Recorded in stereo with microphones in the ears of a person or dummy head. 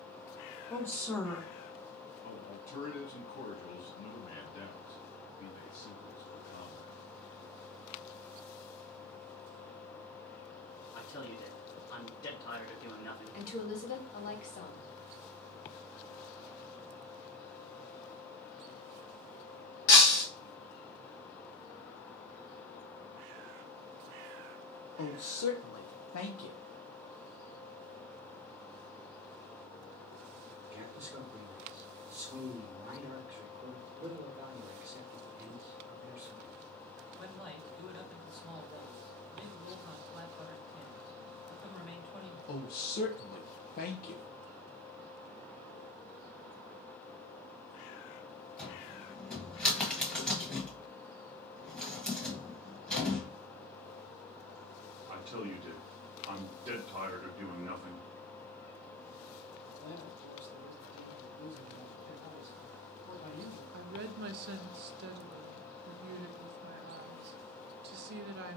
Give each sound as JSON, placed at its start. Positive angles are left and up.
{"t": 0.7, "sound": "a woman speaking", "side_deg": 10, "distance_m": 0.8}
{"t": 2.2, "sound": "a man speaking", "side_deg": 35, "distance_m": 2.5}
{"t": 10.9, "sound": "a man speaking", "side_deg": 20, "distance_m": 1.6}
{"t": 13.3, "sound": "a woman speaking", "side_deg": 45, "distance_m": 1.8}
{"t": 19.9, "sound": "breaking glass", "side_deg": 45, "distance_m": 0.7}
{"t": 25.0, "sound": "a woman speaking", "side_deg": 75, "distance_m": 0.6}
{"t": 30.7, "sound": "a man speaking", "side_deg": -15, "distance_m": 1.8}
{"t": 37.2, "sound": "a man speaking", "side_deg": 0, "distance_m": 1.8}
{"t": 42.5, "sound": "a woman speaking", "side_deg": 50, "distance_m": 0.7}
{"t": 48.6, "sound": "a cupboard door", "side_deg": 10, "distance_m": 1.3}
{"t": 55.1, "sound": "a man speaking", "side_deg": -25, "distance_m": 1.1}
{"t": 59.8, "sound": "a man speaking", "side_deg": 35, "distance_m": 2.0}
{"t": 63.7, "sound": "a woman speaking", "side_deg": -50, "distance_m": 0.5}